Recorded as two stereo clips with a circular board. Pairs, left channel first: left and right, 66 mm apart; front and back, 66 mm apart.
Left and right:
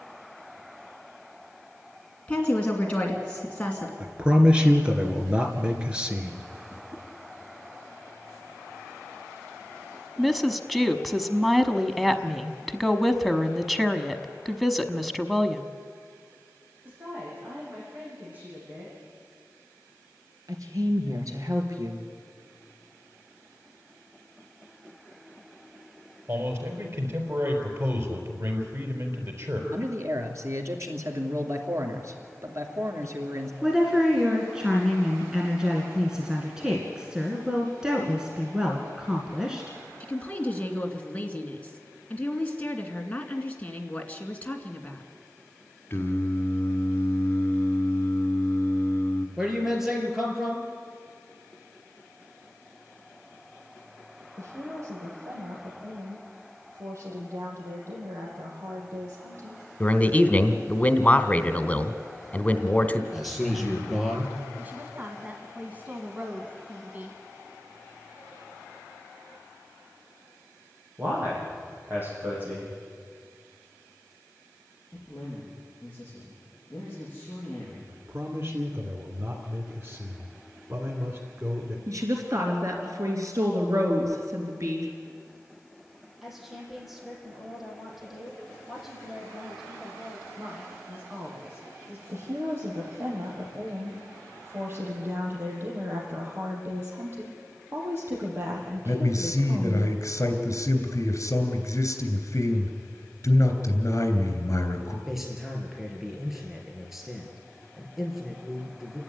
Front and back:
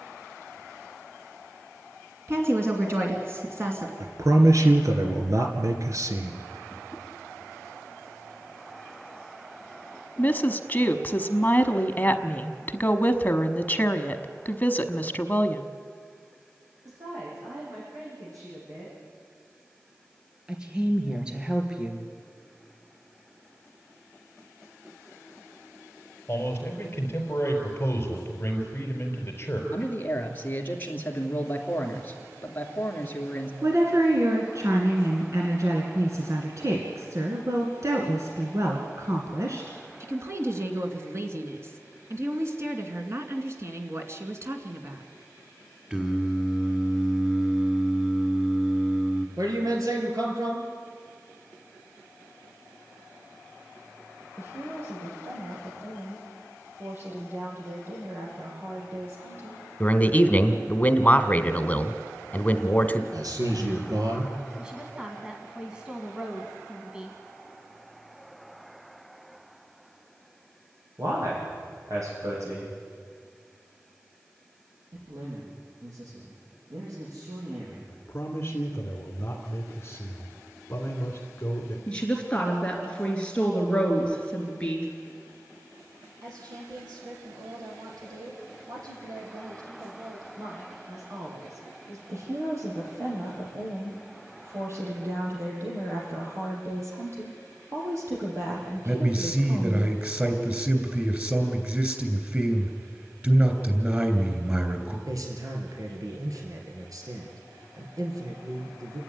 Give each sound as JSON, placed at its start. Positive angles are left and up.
{"t": 2.3, "sound": "a woman speaking", "azimuth_deg": 155, "distance_m": 2.5}
{"t": 4.0, "sound": "a man speaking", "azimuth_deg": -160, "distance_m": 2.5}
{"t": 6.9, "sound": "a whoosh", "azimuth_deg": -120, "distance_m": 5.0}
{"t": 10.2, "sound": "a woman speaking", "azimuth_deg": 0, "distance_m": 1.0}
{"t": 16.8, "sound": "a woman speaking", "azimuth_deg": -150, "distance_m": 9.5}
{"t": 20.5, "sound": "a woman speaking", "azimuth_deg": -105, "distance_m": 3.0}
{"t": 26.3, "sound": "a man speaking", "azimuth_deg": -50, "distance_m": 4.0}
{"t": 29.7, "sound": "a man speaking", "azimuth_deg": -60, "distance_m": 2.5}
{"t": 33.6, "sound": "a woman speaking", "azimuth_deg": -165, "distance_m": 2.0}
{"t": 40.0, "sound": "a woman speaking", "azimuth_deg": 150, "distance_m": 2.5}
{"t": 45.9, "sound": "singing", "azimuth_deg": 110, "distance_m": 1.7}
{"t": 49.4, "sound": "a man speaking", "azimuth_deg": -170, "distance_m": 4.5}
{"t": 54.4, "sound": "a woman speaking", "azimuth_deg": -125, "distance_m": 8.0}
{"t": 59.8, "sound": "a man speaking", "azimuth_deg": 45, "distance_m": 1.2}
{"t": 63.1, "sound": "a man speaking", "azimuth_deg": 180, "distance_m": 5.0}
{"t": 64.6, "sound": "a woman speaking", "azimuth_deg": -120, "distance_m": 1.8}
{"t": 71.0, "sound": "a man speaking", "azimuth_deg": -150, "distance_m": 7.5}
{"t": 74.9, "sound": "a man speaking", "azimuth_deg": 165, "distance_m": 6.0}
{"t": 77.9, "sound": "a man speaking", "azimuth_deg": -50, "distance_m": 2.5}
{"t": 81.9, "sound": "a woman speaking", "azimuth_deg": -70, "distance_m": 3.5}
{"t": 86.2, "sound": "a woman speaking", "azimuth_deg": -175, "distance_m": 6.5}
{"t": 90.4, "sound": "a woman speaking", "azimuth_deg": -150, "distance_m": 7.5}
{"t": 92.1, "sound": "a woman speaking", "azimuth_deg": -140, "distance_m": 5.0}
{"t": 98.8, "sound": "a man speaking", "azimuth_deg": 120, "distance_m": 3.0}
{"t": 105.1, "sound": "a man speaking", "azimuth_deg": -175, "distance_m": 3.5}